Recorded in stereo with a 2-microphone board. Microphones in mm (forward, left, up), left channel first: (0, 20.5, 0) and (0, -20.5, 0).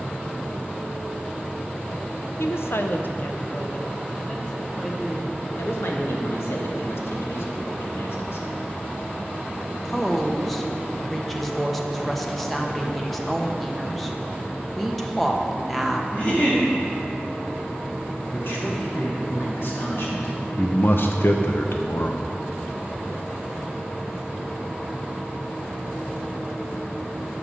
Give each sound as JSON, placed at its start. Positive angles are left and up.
{"t": 2.4, "sound": "a woman speaking", "side_deg": 80, "distance_m": 0.7}
{"t": 5.6, "sound": "a man speaking", "side_deg": 85, "distance_m": 1.7}
{"t": 9.7, "sound": "a woman speaking", "side_deg": 5, "distance_m": 1.1}
{"t": 16.1, "sound": "a giggle", "side_deg": 35, "distance_m": 4.0}
{"t": 18.3, "sound": "a man speaking", "side_deg": 70, "distance_m": 2.0}
{"t": 20.6, "sound": "a man speaking", "side_deg": 60, "distance_m": 0.6}